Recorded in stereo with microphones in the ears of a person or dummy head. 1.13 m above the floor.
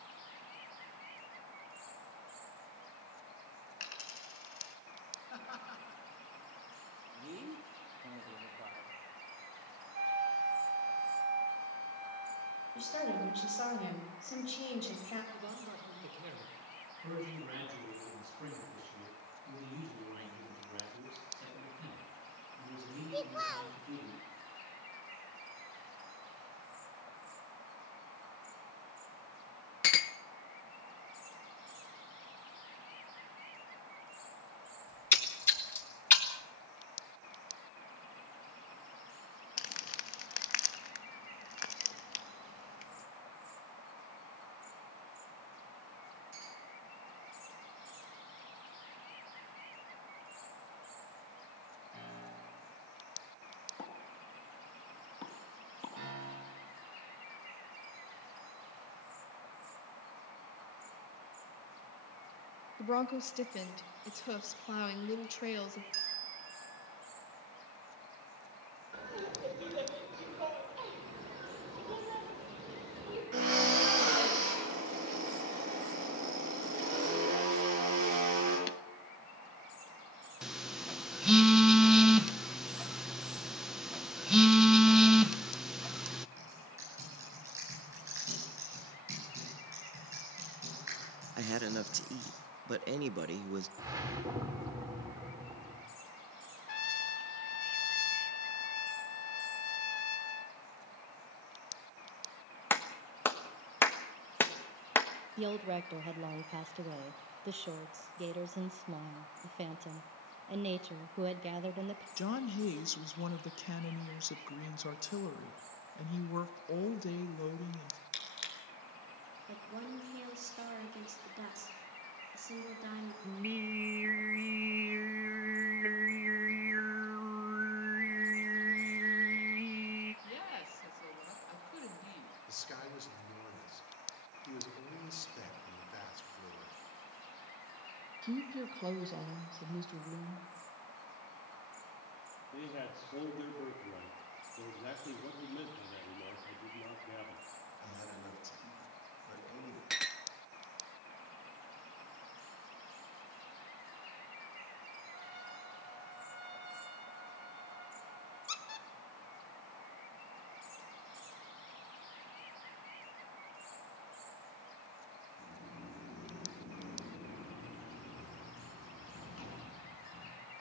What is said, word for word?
G, sono sviluppato. You're starting, which is song. Some change has happened. I'm not prepared. Persian graduates in the spring of this year will be usually arranged with the graduates at the mechanic, and was immediately assigned to duty. The bronco stiffened, its hoofs plowing little trails of... I had enough to eat, but anybody who was... The old rector had long passed away. The shorts, gaiters, and smile, a phantom, and nature, who had gathered in the... John Hayes was one of the cannoneers of Greene's artillery, and he worked all day loading and... Like one pale star against the dusk, a single diamond... Yes, said Silva, I could indeed. The sky was enormous. He was only a speck on the vast floor. Keep your clothes on, said Mister Green. They had sold their birthright, though exactly what he meant by that remark I did not gather. I had enough to eat, but any...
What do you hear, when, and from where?
3.8 s a dropped coin: 40° left (ahead or behind), 3 m
5.3 s laughter: 85° left, 5.5 m
7.1 s a man speaking: 40° right (ahead or behind), 2 m
9.9 s a flute: 50° right (ahead or behind), 4.5 m
12.8 s a woman speaking: 35° left (ahead or behind), 5 m
15.3 s a man speaking: 80° right, 2.5 m
17.0 s a man speaking: 50° right (ahead or behind), 8 m
23.1 s a child speaking: 5° right (ahead or behind), 0.8 m
29.8 s a clink: 55° left (ahead or behind), 0.7 m
34.9 s a splash: 15° left (ahead or behind), 2.5 m
39.6 s crumpling: 45° left (ahead or behind), 0.8 m
46.3 s a clink: 70° right (ahead or behind), 8.5 m
51.9 s a piano: 5° left (ahead or behind), 9 m
53.8 s a pop: 30° left (ahead or behind), 3.5 m
56.0 s a piano: 75° right (ahead or behind), 9.5 m
62.8 s a woman speaking: 45° left (ahead or behind), 1.3 m
65.9 s a bell: 75° right (ahead or behind), 6 m
68.9 s laughter: 30° right (ahead or behind), 4.5 m
73.3 s a drill: 45° right (ahead or behind), 7.5 m
78.7 s tapping: 55° left (ahead or behind), 0.6 m
80.4 s a phone buzzing: centre (ahead or behind), 0.6 m
86.4 s typing on a keyboard: 15° right (ahead or behind), 9.5 m
91.4 s a man speaking: 50° right (ahead or behind), 0.6 m
93.8 s a whoosh: 25° right (ahead or behind), 1.8 m
96.7 s a trumpet: 75° left (ahead or behind), 0.8 m
102.7 s a clap: 10° left (ahead or behind), 1.2 m
105.4 s a woman speaking: 30° right (ahead or behind), 0.8 m
112.2 s a woman speaking: 70° left (ahead or behind), 1.0 m
118.1 s crushing: 60° left (ahead or behind), 4.5 m
119.5 s a woman speaking: 55° right (ahead or behind), 3 m
123.2 s singing: 10° right (ahead or behind), 0.7 m
130.2 s a woman speaking: 70° left (ahead or behind), 2.5 m
132.5 s a man speaking: 70° left (ahead or behind), 3 m
138.2 s a woman speaking: 20° right (ahead or behind), 1.3 m
142.5 s a man speaking: 55° left (ahead or behind), 2.5 m
147.8 s a man speaking: 85° left, 6.5 m
149.9 s a clink: centre (ahead or behind), 1.1 m
155.1 s a trumpet: 30° right (ahead or behind), 5.5 m
158.5 s a squeak: 80° left, 1.8 m
165.4 s a sliding door: 40° left (ahead or behind), 7 m